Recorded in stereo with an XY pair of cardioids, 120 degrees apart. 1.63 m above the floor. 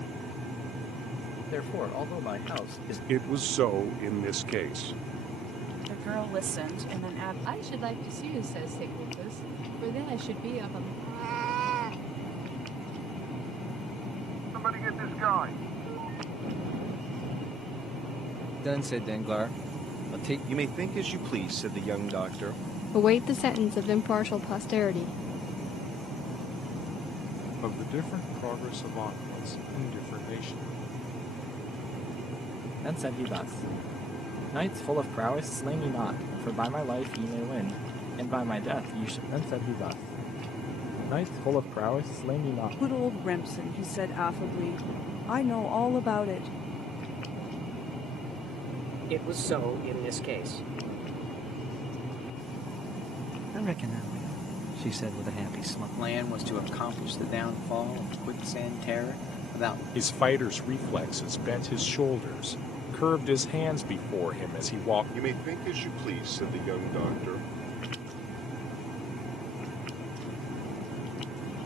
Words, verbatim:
Therefore, although my house is... It was so in this case. The girl listened and then added, I should like to see you, says Saint Rufus, for then I should be of a... Somebody get this guy. Done, said Danglars. Take, you may think as you please, said the young doctor. Await the sentence of impartial posterity. Of the different progress of opulence in different nations. Then said he thus, Knights full of prowess, slay me not, for by my life ye may win, and by my death ye should. Then said he thus, Knights full of prowess, slay me not. Good old Remsen, he said affably, I know all about it. It was so in this case. I reckon I will, she said with a happy smile. The plan was to accomplish the downfall of Quicksand Terror without... His fighter's reflexes bent his shoulders, curved his hands before him as he walked. You may think as you please, said the young doctor.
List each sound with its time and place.
1.5 s a man speaking: 70° left
3.1 s a man speaking: 70° right
5.9 s a woman speaking: 65° right
7.5 s a woman speaking: 65° right
11.0 s a cat meowing: 65° right
14.5 s a man speaking: 55° right
18.6 s a man speaking: 10° right
20.5 s a man speaking: 40° right
22.9 s a woman speaking: 55° left
27.6 s a man speaking: 70° left
32.8 s a man speaking: 10° right
39.3 s a man speaking: 70° left
42.8 s a woman speaking: 45° left
49.1 s a man speaking: 70° right
53.5 s a man speaking: 20° right
56.0 s a man speaking: 70° left
60.0 s a man speaking: 40° left
65.1 s a man speaking: 70° right